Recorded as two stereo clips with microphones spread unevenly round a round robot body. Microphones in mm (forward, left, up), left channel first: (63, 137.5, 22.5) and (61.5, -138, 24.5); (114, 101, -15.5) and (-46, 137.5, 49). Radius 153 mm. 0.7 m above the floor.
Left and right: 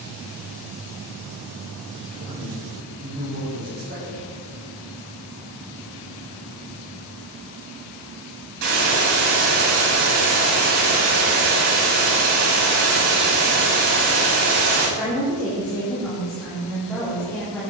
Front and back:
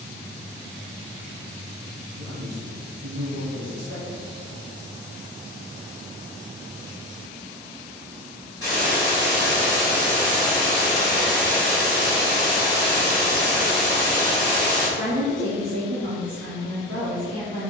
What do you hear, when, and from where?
2.2 s a man speaking: 150° right, 1.8 m
8.6 s a hiss: 110° right, 2.5 m
15.0 s a woman speaking: 175° left, 1.7 m